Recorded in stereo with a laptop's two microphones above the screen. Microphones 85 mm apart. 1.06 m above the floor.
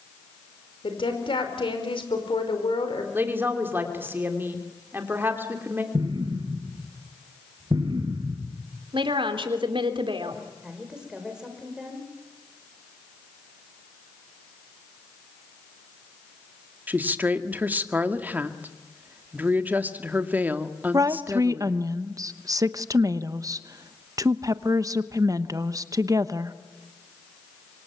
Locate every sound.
0.8 s a woman speaking: 80° left, 4.5 m
3.1 s a woman speaking: 25° right (ahead or behind), 3 m
5.9 s an explosion: 65° right (ahead or behind), 5 m
8.9 s a woman speaking: 80° right, 3 m
10.6 s a woman speaking: 10° right (ahead or behind), 4 m
16.9 s a woman speaking: 20° right (ahead or behind), 1.8 m
20.9 s a woman speaking: 45° right (ahead or behind), 0.9 m